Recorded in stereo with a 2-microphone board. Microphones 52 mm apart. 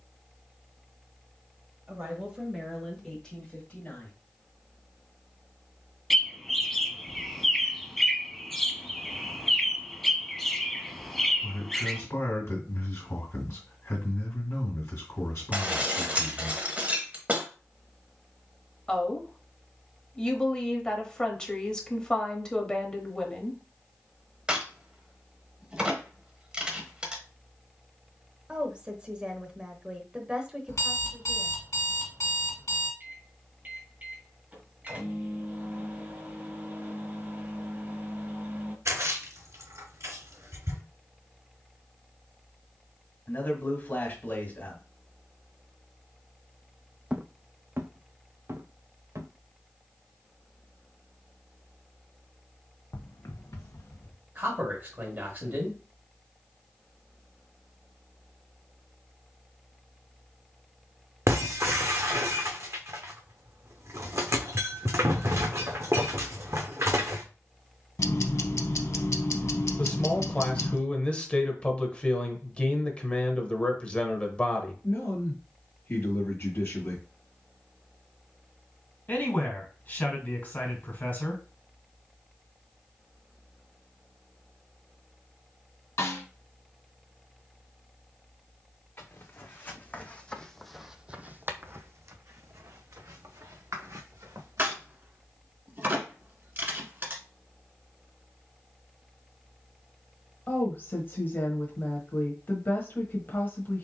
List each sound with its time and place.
1.9 s a woman speaking: 35° right (ahead or behind), 1.7 m; by 4.2 s 45° left (ahead or behind), 2 m
6.1 s a bird: 5° left (ahead or behind), 0.8 m
11.4 s a man speaking: 55° left (ahead or behind), 2 m
15.5 s dishes clattering: 30° right (ahead or behind), 1.1 m
18.9 s a woman speaking: 15° left (ahead or behind), 1.0 m
24.5 s a crack: 20° right (ahead or behind), 1.2 m
28.5 s a woman speaking: 20° right (ahead or behind), 0.8 m
30.7 s an alarm clock: 70° left (ahead or behind), 1.7 m
33.0 s a microwave: 30° right (ahead or behind), 1.9 m
38.9 s a splash: 70° right (ahead or behind), 2 m
43.3 s a man speaking: 35° left (ahead or behind), 1.8 m
47.1 s footsteps: 20° right (ahead or behind), 0.5 m; by 49.3 s 75° right (ahead or behind), 1.8 m
52.9 s footsteps: 65° left (ahead or behind), 0.9 m; by 54.1 s 75° left (ahead or behind), 1.4 m
54.4 s a man speaking: 40° right (ahead or behind), 1.7 m
61.3 s breaking glass: 65° right (ahead or behind), 1.3 m
68.0 s ticking: 75° left (ahead or behind), 0.7 m
69.8 s a man speaking: 25° left (ahead or behind), 0.9 m
74.8 s a man speaking: 45° left (ahead or behind), 1.5 m
79.1 s a man speaking: 40° left (ahead or behind), 2.5 m
86.0 s a snare drum: 65° left (ahead or behind), 1.5 m
89.0 s footsteps: 45° left (ahead or behind), 1.3 m; by 94.8 s 80° right, 2 m
94.6 s a crack: 45° right (ahead or behind), 1.4 m
100.5 s a woman speaking: 40° left (ahead or behind), 1.2 m